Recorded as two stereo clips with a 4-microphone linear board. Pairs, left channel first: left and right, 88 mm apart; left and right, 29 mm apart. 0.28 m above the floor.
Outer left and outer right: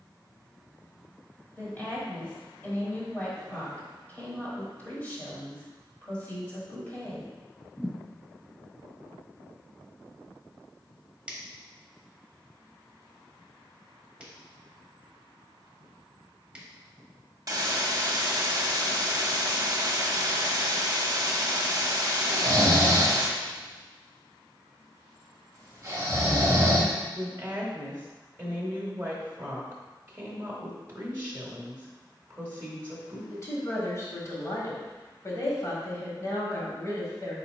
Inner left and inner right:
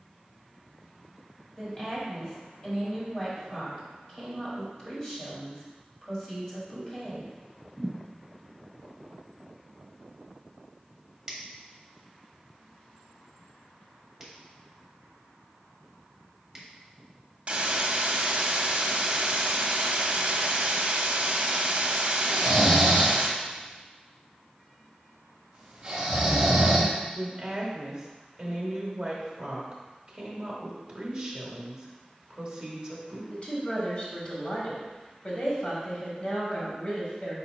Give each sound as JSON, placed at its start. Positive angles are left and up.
{"t": 1.6, "sound": "a woman speaking", "side_deg": 20, "distance_m": 1.5}
{"t": 7.8, "sound": "a thud", "side_deg": 5, "distance_m": 0.9}
{"t": 11.3, "sound": "a finger snap", "side_deg": -15, "distance_m": 1.1}
{"t": 17.5, "sound": "a hiss", "side_deg": -45, "distance_m": 0.6}
{"t": 22.3, "sound": "snoring", "side_deg": -35, "distance_m": 1.1}
{"t": 27.1, "sound": "a woman speaking", "side_deg": -25, "distance_m": 0.9}
{"t": 33.3, "sound": "a woman speaking", "side_deg": 35, "distance_m": 1.3}